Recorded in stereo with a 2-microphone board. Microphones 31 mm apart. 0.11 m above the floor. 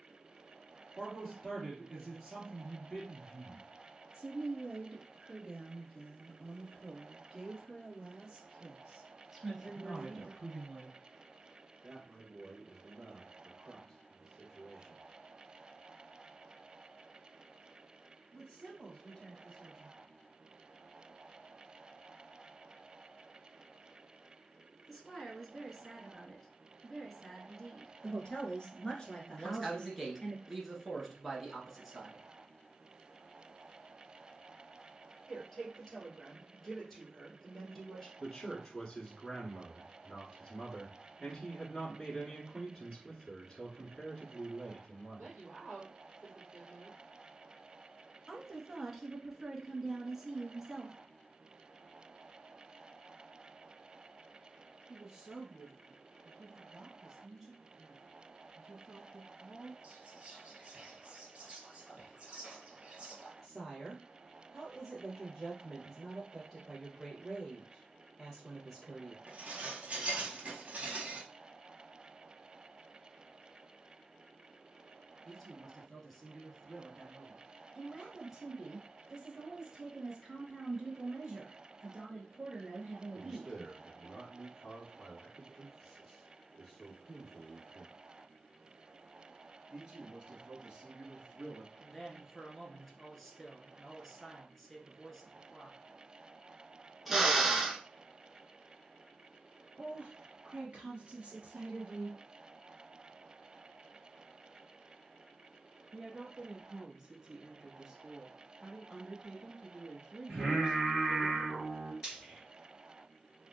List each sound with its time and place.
1.0 s a man speaking: centre (ahead or behind), 2.5 m
4.1 s a woman speaking: 5° right (ahead or behind), 2 m
9.3 s a woman speaking: 10° right (ahead or behind), 1.3 m
11.8 s a man speaking: 10° left (ahead or behind), 2.0 m
18.3 s a woman speaking: centre (ahead or behind), 1.7 m
24.9 s a woman speaking: 5° left (ahead or behind), 1.1 m
28.0 s a woman speaking: 30° left (ahead or behind), 1.5 m
29.4 s a man speaking: centre (ahead or behind), 1.2 m
35.3 s a woman speaking: 10° left (ahead or behind), 2.5 m
38.2 s a man speaking: 15° left (ahead or behind), 1.1 m
45.2 s a woman speaking: 5° right (ahead or behind), 2.5 m
48.3 s a woman speaking: 10° right (ahead or behind), 1.0 m
54.9 s a woman speaking: 10° right (ahead or behind), 1.1 m
59.8 s whispering: 35° right (ahead or behind), 2.0 m
63.4 s a woman speaking: centre (ahead or behind), 1.9 m
69.3 s dishes clattering: 45° right (ahead or behind), 1.6 m
75.2 s a man speaking: 5° left (ahead or behind), 1.3 m
77.8 s a woman speaking: 20° right (ahead or behind), 1.2 m
83.1 s a man speaking: centre (ahead or behind), 2 m
89.7 s a man speaking: 25° right (ahead or behind), 1.5 m
91.8 s a man speaking: 5° left (ahead or behind), 1.2 m
97.1 s a drill: 10° right (ahead or behind), 0.8 m
99.8 s a woman speaking: 40° right (ahead or behind), 1.9 m
105.9 s a woman speaking: 15° right (ahead or behind), 1.4 m
110.3 s singing: 20° right (ahead or behind), 2.5 m
112.0 s frying: 25° right (ahead or behind), 2 m